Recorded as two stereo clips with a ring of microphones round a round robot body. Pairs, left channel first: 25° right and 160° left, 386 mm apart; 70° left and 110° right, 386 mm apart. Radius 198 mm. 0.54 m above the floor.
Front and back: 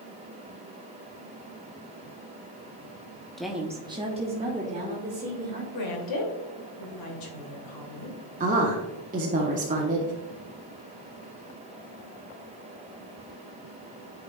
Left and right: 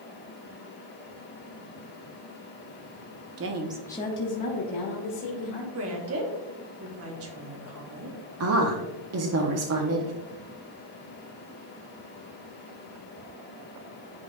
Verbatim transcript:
James shoved his mother down on the seat behind Brandon, replied Julia calmly. Ah, Isabel responded.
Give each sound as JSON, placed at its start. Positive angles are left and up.
{"t": 3.4, "sound": "a woman speaking", "azimuth_deg": -110, "distance_m": 1.1}
{"t": 5.7, "sound": "a woman speaking", "azimuth_deg": -60, "distance_m": 1.9}
{"t": 8.4, "sound": "a woman speaking", "azimuth_deg": -140, "distance_m": 1.0}